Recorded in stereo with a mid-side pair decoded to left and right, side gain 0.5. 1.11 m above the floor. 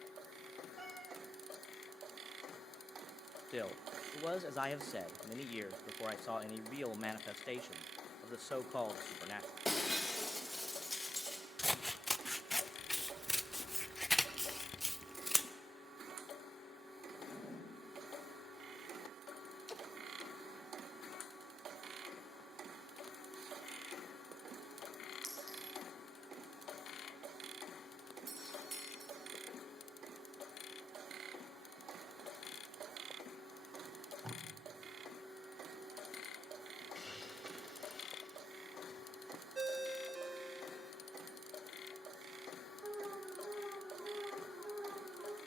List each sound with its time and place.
0.8 s a cat meowing: 25° right, 1.8 m
3.5 s a man speaking: 10° left, 0.5 m
9.7 s breaking glass: 5° right, 3 m
11.6 s scissors: straight ahead, 0.5 m
17.1 s a zipper: 15° right, 3.5 m
19.7 s a splash: 5° left, 1.1 m
25.2 s a clink: 50° right, 4 m
28.3 s a doorbell: 60° right, 3 m
33.9 s tape being pulled: 25° right, 1.8 m
37.0 s a hiss: 10° right, 4 m
39.5 s a ringtone: 30° right, 1.0 m
42.8 s an alarm: 10° right, 2.5 m